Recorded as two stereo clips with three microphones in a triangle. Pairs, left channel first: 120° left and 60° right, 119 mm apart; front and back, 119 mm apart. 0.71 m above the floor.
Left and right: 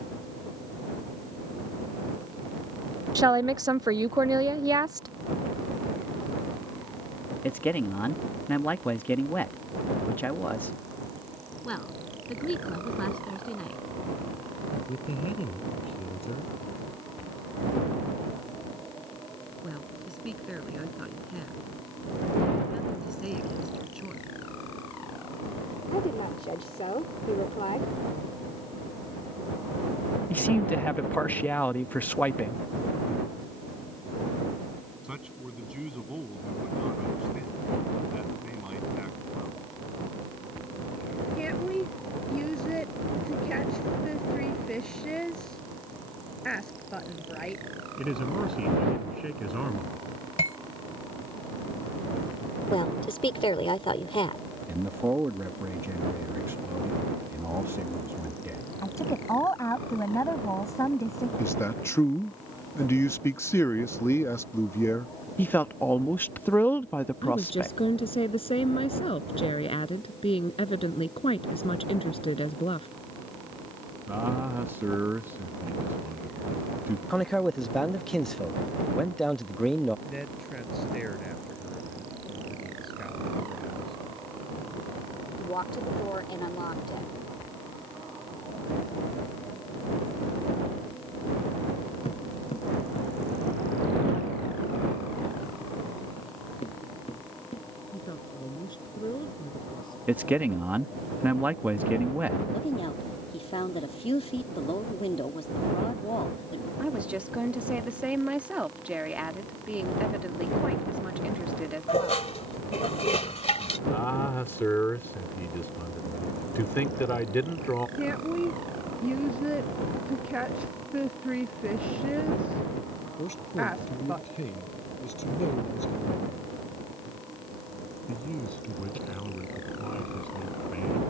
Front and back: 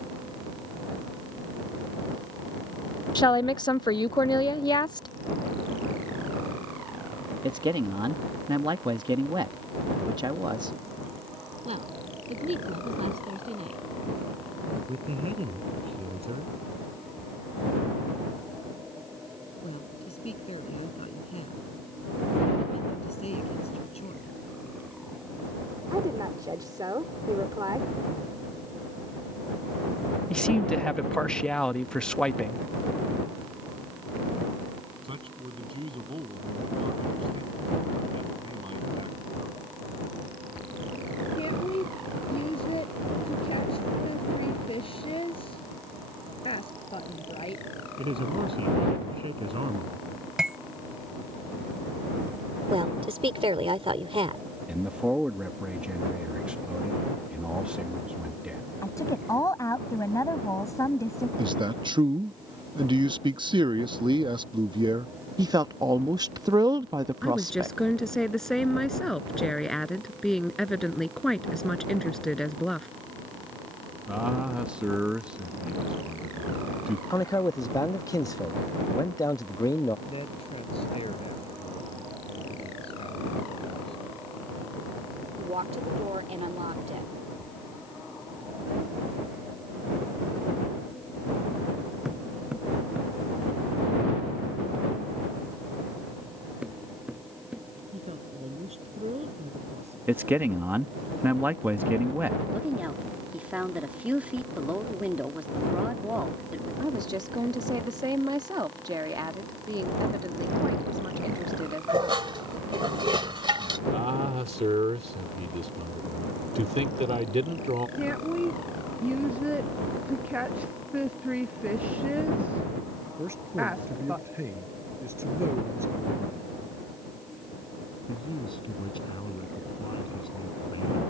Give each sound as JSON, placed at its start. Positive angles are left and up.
{"t": 3.1, "sound": "a woman speaking", "azimuth_deg": -25}
{"t": 7.4, "sound": "a man speaking", "azimuth_deg": -175}
{"t": 11.7, "sound": "a woman speaking", "azimuth_deg": -160}
{"t": 14.9, "sound": "a man speaking", "azimuth_deg": 150}
{"t": 19.6, "sound": "a woman speaking", "azimuth_deg": 25}
{"t": 25.9, "sound": "a woman speaking", "azimuth_deg": 130}
{"t": 30.3, "sound": "a man speaking", "azimuth_deg": 70}
{"t": 35.0, "sound": "a man speaking", "azimuth_deg": -145}
{"t": 41.4, "sound": "a woman speaking", "azimuth_deg": 35}
{"t": 48.0, "sound": "a man speaking", "azimuth_deg": -145}
{"t": 50.4, "sound": "cutlery clinking", "azimuth_deg": 95}
{"t": 52.7, "sound": "a woman speaking", "azimuth_deg": 150}
{"t": 54.7, "sound": "a man speaking", "azimuth_deg": -105}
{"t": 58.8, "sound": "a woman speaking", "azimuth_deg": 60}
{"t": 61.4, "sound": "a man speaking", "azimuth_deg": 175}
{"t": 65.4, "sound": "a woman speaking", "azimuth_deg": 180}
{"t": 67.2, "sound": "a woman speaking", "azimuth_deg": 85}
{"t": 74.1, "sound": "a man speaking", "azimuth_deg": -110}
{"t": 77.1, "sound": "a man speaking", "azimuth_deg": 35}
{"t": 80.1, "sound": "a man speaking", "azimuth_deg": 30}
{"t": 85.4, "sound": "a woman speaking", "azimuth_deg": 165}
{"t": 92.0, "sound": "footsteps", "azimuth_deg": 95}
{"t": 97.9, "sound": "a woman speaking", "azimuth_deg": 170}
{"t": 100.1, "sound": "a man speaking", "azimuth_deg": -120}
{"t": 102.5, "sound": "a woman speaking", "azimuth_deg": 105}
{"t": 106.8, "sound": "a woman speaking", "azimuth_deg": -135}
{"t": 111.9, "sound": "dishes clattering", "azimuth_deg": 135}
{"t": 113.9, "sound": "a man speaking", "azimuth_deg": -170}
{"t": 118.0, "sound": "a woman speaking", "azimuth_deg": -120}
{"t": 123.2, "sound": "a man speaking", "azimuth_deg": 110}
{"t": 128.1, "sound": "a man speaking", "azimuth_deg": 40}